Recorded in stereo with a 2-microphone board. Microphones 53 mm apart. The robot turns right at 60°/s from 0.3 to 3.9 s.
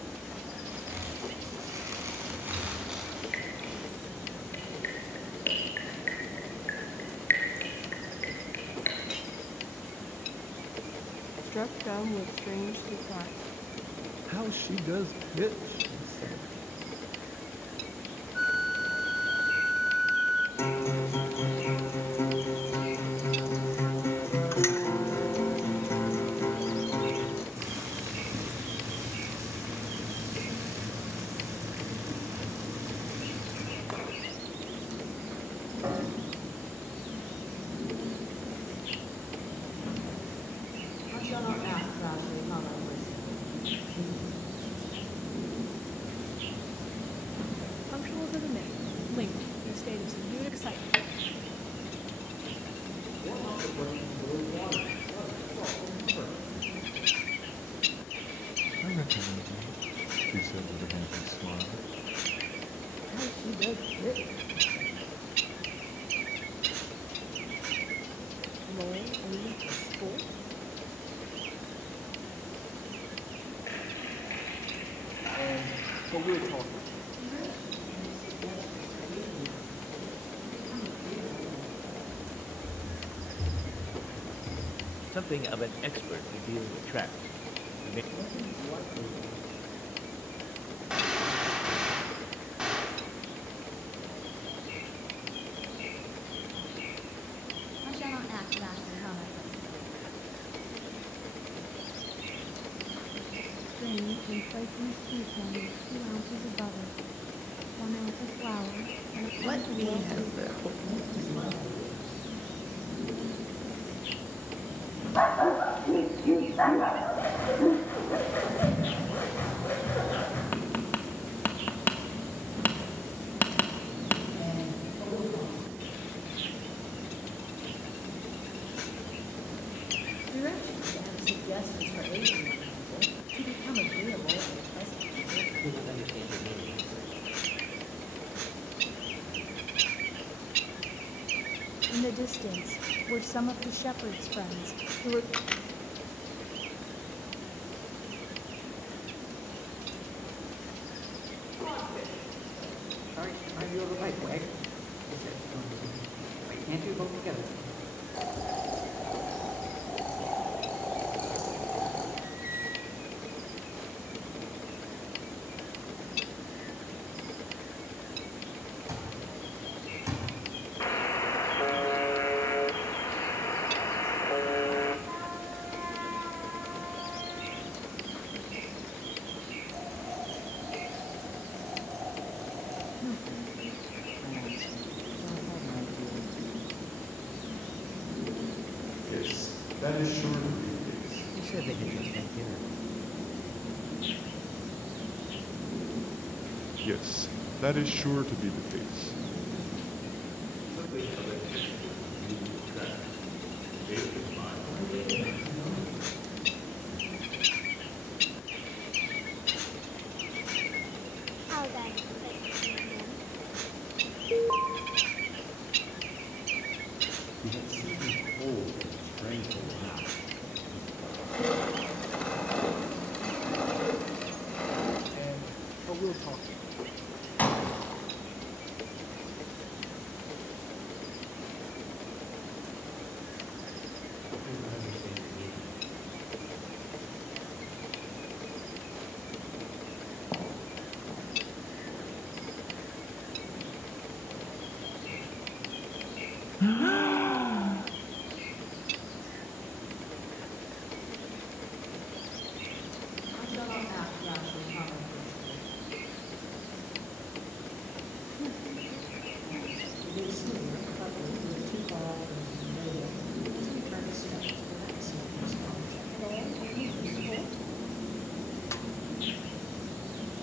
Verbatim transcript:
Struck dumb with strange surprise. How she does pitch, he said. Punctual to the minute, Lincoln, in a state of subdued excitement. Warm up the brain with a little water, butter, salt, and pepper. I recognize her, she said with a happy smile. How she does pitch, he said. Lowell in a sport. Um, so we're talking. Something of an expert in dealing with traps. You may Nothing's likely to hurt you. I shall not ask rashly how my place is doing. Strain and place in a tea pan two ounces of butter, one ounce of flour, and a pint of milk. Let me have that. Nothing's likely to touch them. Directions and suggestions for aiding young people to become agreeable and a pleasant drinker. I do not understand your meaning, he said. In the distance were some of the shepherd's friends who were Codfish. Uh, sorry, am I the other right way? He said, nervously. I can't do both together. No, thank you, I answered, for I had an idea. Yes, that is sure to be the case. He said they had just had dinner. Yes, that is sure to be the case. Something of an expert in dealing with traps. He made up his mind. I really don't know. How then, urged the young man. He had certain cold and tranquil laugh. It was And so we're talking. I do not understand your meaning. I shall not act rashly how my place goes. No, thank you, I answered, for the senior, Cutler, who had too far off for his conveyor, so he turned to stone to prevent the senior's tongue checking all in a sport.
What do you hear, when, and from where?
0.6 s a crack: 150° right, 5 m; by 3.2 s 10° left, 5 m
3.3 s dripping: 15° left (ahead or behind), 3.5 m; by 9.0 s 45° left (ahead or behind), 3.5 m
9.1 s a clink: 10° right (ahead or behind), 1.9 m
11.4 s a woman speaking: 45° left (ahead or behind), 0.7 m
14.3 s a woman speaking: 50° right (ahead or behind), 0.8 m
18.4 s a flute: 5° right (ahead or behind), 0.7 m
20.6 s a guitar: 50° left (ahead or behind), 0.6 m
27.6 s boiling: 65° right (ahead or behind), 7.5 m
33.9 s chopping: 15° right (ahead or behind), 5 m
35.8 s a piano: 50° right (ahead or behind), 2 m
41.1 s a woman speaking: 85° left, 3.5 m
43.9 s a man speaking: 10° right (ahead or behind), 8 m
47.9 s a woman speaking: 10° right (ahead or behind), 0.9 m
50.9 s a snare drum: 20° left (ahead or behind), 0.7 m
53.2 s a man speaking: 85° left, 3 m
58.8 s a man speaking: 65° left (ahead or behind), 0.7 m
63.1 s a woman speaking: 30° left (ahead or behind), 1.2 m
68.7 s a woman speaking: 60° right (ahead or behind), 0.7 m
73.7 s typing on a keyboard: 85° left, 9 m
75.3 s a man speaking: 65° left (ahead or behind), 1.7 m
77.2 s a woman speaking: 20° right (ahead or behind), 9 m
82.1 s running footsteps: 35° right (ahead or behind), 6.5 m; by 84.9 s 60° right (ahead or behind), 7 m
85.1 s a man speaking: 30° left (ahead or behind), 0.7 m
88.1 s a man speaking: 75° left (ahead or behind), 2.5 m
90.9 s a gunshot: 15° right (ahead or behind), 3 m
97.8 s a woman speaking: 10° right (ahead or behind), 1.6 m
103.8 s a woman speaking: 30° left (ahead or behind), 0.9 m
109.4 s a man speaking: 10° right (ahead or behind), 1.8 m
110.8 s a man speaking: 10° left (ahead or behind), 8.5 m
115.2 s a dog barking: 25° left (ahead or behind), 1.2 m
117.2 s scissors: 40° left (ahead or behind), 5 m
120.5 s tapping: 40° left (ahead or behind), 1.3 m
124.4 s a man speaking: 75° left (ahead or behind), 6 m
130.3 s a woman speaking: 45° left (ahead or behind), 2 m
135.5 s a man speaking: 35° right (ahead or behind), 3.5 m
141.9 s a woman speaking: 55° left (ahead or behind), 0.8 m
145.3 s a camera shutter: 20° left (ahead or behind), 0.8 m
151.6 s a woman speaking: 25° left (ahead or behind), 5.5 m
153.1 s a man speaking: 45° right (ahead or behind), 2.5 m
158.1 s boiling: 30° left (ahead or behind), 5 m
162.2 s a squeak: 45° right (ahead or behind), 0.8 m
168.9 s an alarm clock: 75° right (ahead or behind), 4 m
170.8 s a buzzer: 80° left, 1.3 m
175.1 s a trumpet: 35° right (ahead or behind), 6.5 m
179.7 s boiling: 70° right (ahead or behind), 4 m
183.0 s a woman speaking: 65° left (ahead or behind), 1.5 m
189.1 s a man speaking: 85° left, 6 m
191.3 s a man speaking: 5° right (ahead or behind), 0.8 m
196.8 s a man speaking: 20° right (ahead or behind), 0.6 m
200.7 s a man speaking: 10° right (ahead or behind), 3.5 m
204.7 s a man speaking: 80° left, 5.5 m
211.5 s a woman speaking: 60° right (ahead or behind), 0.6 m
214.3 s an alarm: 40° right (ahead or behind), 2 m
217.4 s a man speaking: 55° left (ahead or behind), 1.7 m
221.0 s crushing: 20° left (ahead or behind), 2.5 m
225.1 s a man speaking: 55° left (ahead or behind), 1.0 m
227.4 s breaking glass: 35° left (ahead or behind), 2.5 m
234.3 s a man speaking: 30° right (ahead or behind), 5 m
240.3 s footsteps: 45° left (ahead or behind), 4.5 m; by 247.0 s 50° left (ahead or behind), 9.5 m
246.6 s a gasp: 50° left (ahead or behind), 0.5 m
253.4 s a woman speaking: 80° left, 3.5 m
258.4 s a woman speaking: 55° left (ahead or behind), 2.5 m
260.0 s a woman speaking: 70° right (ahead or behind), 4 m
266.1 s a woman speaking: 25° left (ahead or behind), 2.5 m
268.7 s a snare drum: 55° left (ahead or behind), 0.6 m